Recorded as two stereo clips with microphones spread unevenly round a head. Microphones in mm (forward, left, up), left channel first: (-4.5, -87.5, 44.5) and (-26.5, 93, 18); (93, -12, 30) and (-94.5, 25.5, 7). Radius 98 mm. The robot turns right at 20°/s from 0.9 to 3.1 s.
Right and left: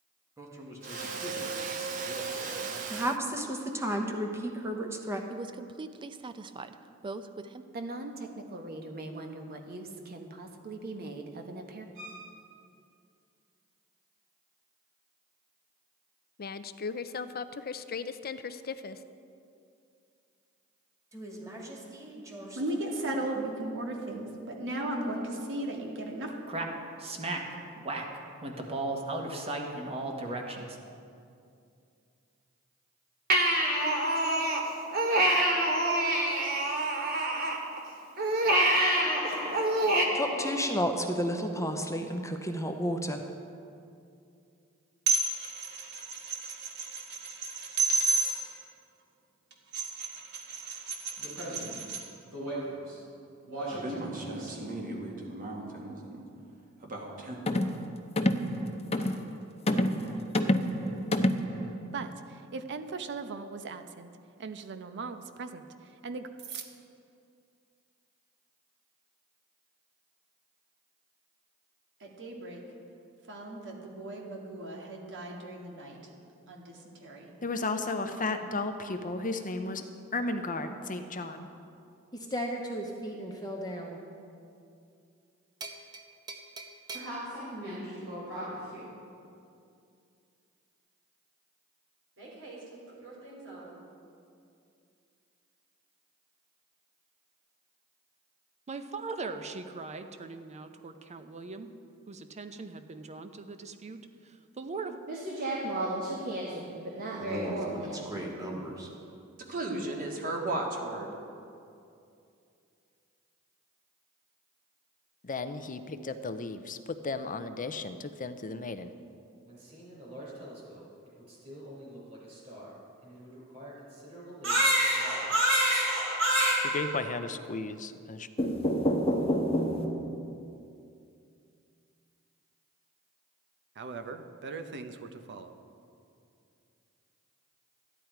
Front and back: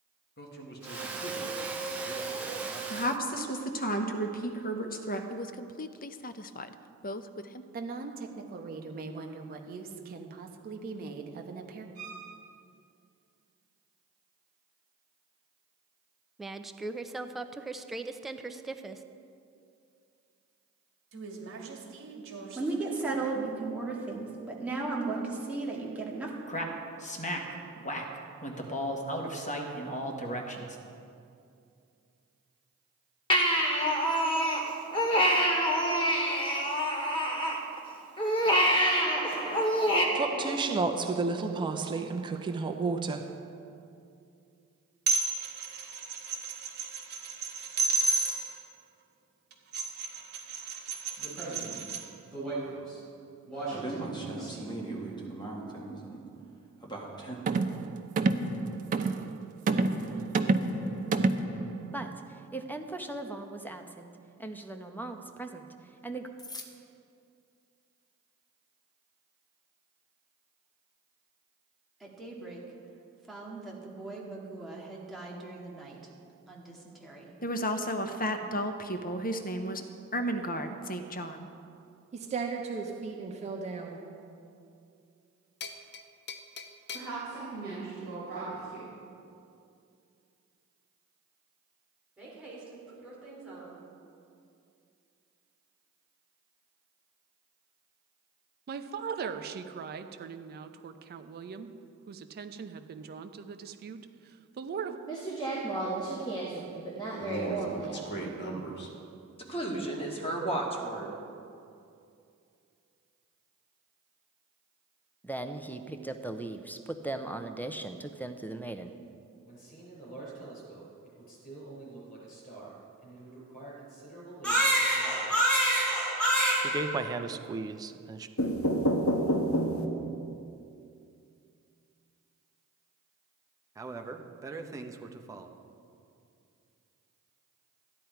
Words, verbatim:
Perhaps this was the time to repeat Herbert's threat. He was completely satisfied, both with him. The non-technical reader may wonder what use can possibly be made of an apparent... Madge drew herself up to her straightest and her stiffest. To His Majesty, George... When we get settled, we can order things, but now I'm going to see that you get enough... Crack, smack, whack, went the balls out of sight in all directions. Top two shallots with a little parsley and cook in hot water. The President, the White House, Washington... Pretty much just immediately to the mountains and about ten... But if M. Fauchelevent was absent, M. Gillenormand was present, and the... At daybreak, found that the boy Bagua had died during the night on dysentery. There was also a fat, dull pupil whose name was Ermengarde Saint John. He staggered to his feet and fell down. Perhaps I can manage to go abroad with you. Make haste, put your things on. My father, she cried, turning now toward Count William, whose attention had been drawn to the dispute. The Lord of... Mister Jack Marlin shook hands with you, but not very warmly. It's great numbers. Seclusion is her watchword. Then he picked up the leaves, put them on a dish, and took them to the maiden. When seen in a large telescope, it would still only look like a star, and it would require considerable weight to... He gave my hand a squeeze, and... Sh- However, better things were to follow.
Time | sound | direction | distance
0.4 | a man speaking | 25° left | 1.9 m
2.9 | a woman speaking | 25° left | 1.1 m
5.3 | a woman speaking | 35° left | 0.5 m
7.7 | a woman speaking | 130° left | 1.2 m
11.9 | a violin | 115° left | 5 m
16.4 | a woman speaking | 110° right | 0.5 m
21.1 | a woman speaking | 170° left | 2 m
22.6 | a woman speaking | 85° left | 1.9 m
26.5 | a man speaking | 45° left | 1.4 m
33.3 | a baby crying | 50° left | 1.4 m
40.1 | a woman speaking | 160° right | 0.7 m
45.1 | dishes clattering | 130° left | 1.5 m
51.2 | a man speaking | 75° left | 4.5 m
53.7 | a man speaking | 60° left | 2 m
57.5 | a rattle | 140° right | 0.6 m
61.9 | a woman speaking | 70° left | 0.7 m
66.4 | keys jangling | 60° left | 0.8 m
72.0 | a woman speaking | 80° left | 2 m
77.4 | a woman speaking | 45° right | 0.8 m
82.1 | a woman speaking | 155° right | 1.0 m
85.6 | a bell | 30° left | 0.7 m
86.9 | a woman speaking | 130° left | 4 m
92.2 | a woman speaking | 85° left | 4 m
98.7 | a woman speaking | 140° left | 0.8 m
105.1 | a woman speaking | 60° left | 1.5 m
107.2 | a man speaking | 25° left | 2.0 m
109.4 | a woman speaking | 50° left | 1.8 m
115.2 | a man speaking | 95° right | 0.5 m
119.4 | a man speaking | 40° left | 5 m
124.4 | a baby crying | 70° left | 4 m
126.6 | a man speaking | 130° right | 0.5 m
128.4 | knocking | 25° right | 0.7 m
133.8 | a man speaking | 95° left | 0.8 m